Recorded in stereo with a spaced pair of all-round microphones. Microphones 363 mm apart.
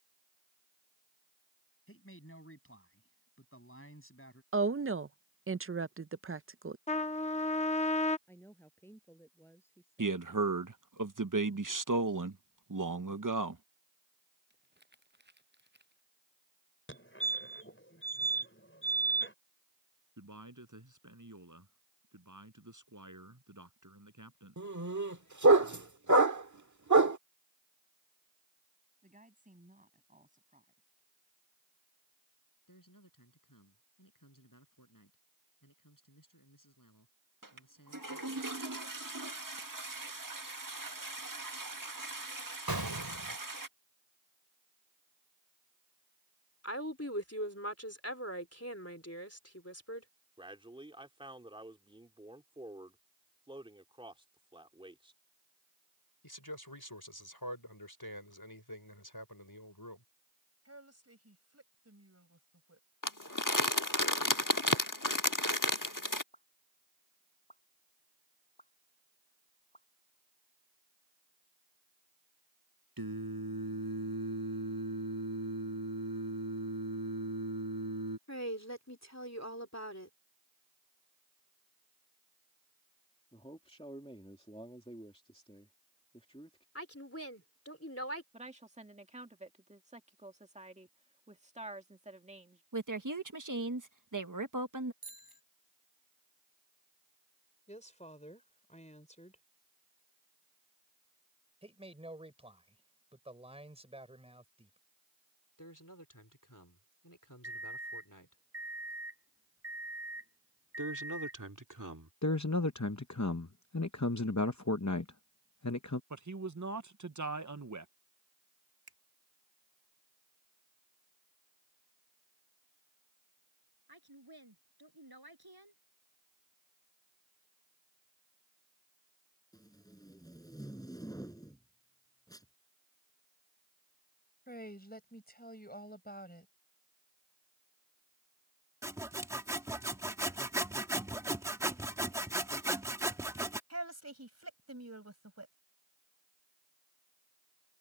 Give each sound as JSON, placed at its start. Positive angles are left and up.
{"t": 1.9, "sound": "a man speaking", "side_deg": 35}
{"t": 4.5, "sound": "a woman speaking", "side_deg": -35}
{"t": 6.9, "sound": "a trumpet", "side_deg": 20}
{"t": 8.3, "sound": "a woman speaking", "side_deg": 5}
{"t": 10.0, "sound": "a man speaking", "side_deg": -60}
{"t": 14.5, "sound": "crumpling", "side_deg": -30}
{"t": 16.9, "sound": "a fire alarm", "side_deg": 35}
{"t": 20.2, "sound": "a man speaking", "side_deg": -55}
{"t": 24.6, "sound": "a dog barking", "side_deg": -50}
{"t": 29.0, "sound": "a woman speaking", "side_deg": -20}
{"t": 32.7, "sound": "a man speaking", "side_deg": 60}
{"t": 37.4, "sound": "a toilet flushing", "side_deg": -60}
{"t": 42.7, "sound": "an explosion", "side_deg": -80}
{"t": 46.6, "sound": "a woman speaking", "side_deg": 40}
{"t": 50.4, "sound": "a man speaking", "side_deg": -15}
{"t": 56.2, "sound": "a man speaking", "side_deg": 80}
{"t": 60.6, "sound": "a woman speaking", "side_deg": -40}
{"t": 63.0, "sound": "crumpling", "side_deg": 60}
{"t": 66.3, "sound": "a pop", "side_deg": 20}
{"t": 73.0, "sound": "singing", "side_deg": -70}
{"t": 78.3, "sound": "a woman speaking", "side_deg": 45}
{"t": 83.3, "sound": "a man speaking", "side_deg": 15}
{"t": 86.8, "sound": "a woman speaking", "side_deg": 40}
{"t": 88.3, "sound": "a woman speaking", "side_deg": -20}
{"t": 92.7, "sound": "a woman speaking", "side_deg": -55}
{"t": 95.0, "sound": "a bicycle bell", "side_deg": 85}
{"t": 97.7, "sound": "a woman speaking", "side_deg": 20}
{"t": 101.6, "sound": "a man speaking", "side_deg": -15}
{"t": 105.6, "sound": "a man speaking", "side_deg": 60}
{"t": 107.4, "sound": "an alarm clock", "side_deg": -35}
{"t": 110.8, "sound": "a man speaking", "side_deg": -55}
{"t": 112.2, "sound": "a man speaking", "side_deg": 50}
{"t": 116.1, "sound": "a man speaking", "side_deg": -50}
{"t": 118.9, "sound": "a finger snap", "side_deg": -80}
{"t": 123.9, "sound": "a woman speaking", "side_deg": -85}
{"t": 129.5, "sound": "tape being pulled", "side_deg": 10}
{"t": 134.5, "sound": "a woman speaking", "side_deg": 25}
{"t": 138.8, "sound": "sawing", "side_deg": -10}
{"t": 143.7, "sound": "a woman speaking", "side_deg": -45}